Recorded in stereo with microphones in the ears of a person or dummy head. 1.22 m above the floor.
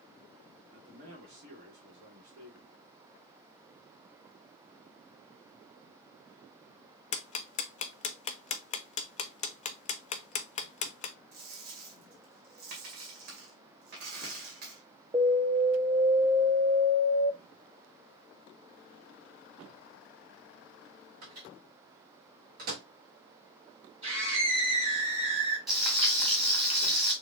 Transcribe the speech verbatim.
That the man was serious was unmistakable.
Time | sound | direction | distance
0.7 | a man speaking | 55° right (ahead or behind) | 3 m
7.1 | ticking | 35° left (ahead or behind) | 0.5 m
11.3 | a dropped coin | 50° right (ahead or behind) | 2 m
15.1 | an alarm | 25° right (ahead or behind) | 1.3 m
21.2 | a microwave | 45° right (ahead or behind) | 3 m
24.0 | a scream | 35° right (ahead or behind) | 3.5 m
25.7 | frying | centre (ahead or behind) | 1.9 m